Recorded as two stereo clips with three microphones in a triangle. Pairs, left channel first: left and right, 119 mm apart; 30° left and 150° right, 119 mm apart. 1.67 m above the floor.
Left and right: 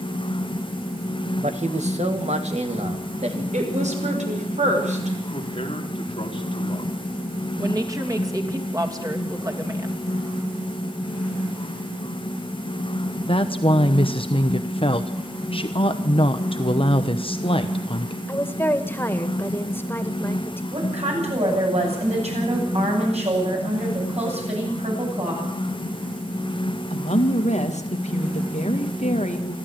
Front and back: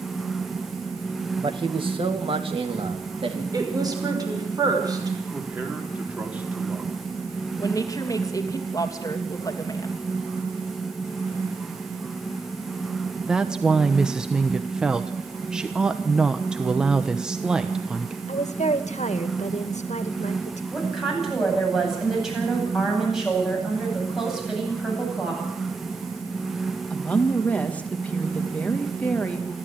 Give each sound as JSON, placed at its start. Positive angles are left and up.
{"t": 1.4, "sound": "a man speaking", "azimuth_deg": -105, "distance_m": 1.7}
{"t": 3.5, "sound": "a woman speaking", "azimuth_deg": -95, "distance_m": 6.0}
{"t": 5.3, "sound": "a man speaking", "azimuth_deg": 130, "distance_m": 3.5}
{"t": 7.6, "sound": "a woman speaking", "azimuth_deg": -30, "distance_m": 2.5}
{"t": 13.2, "sound": "a woman speaking", "azimuth_deg": 125, "distance_m": 1.0}
{"t": 18.3, "sound": "a woman speaking", "azimuth_deg": 20, "distance_m": 1.9}
{"t": 20.7, "sound": "a woman speaking", "azimuth_deg": -65, "distance_m": 9.5}
{"t": 26.9, "sound": "a woman speaking", "azimuth_deg": 110, "distance_m": 2.5}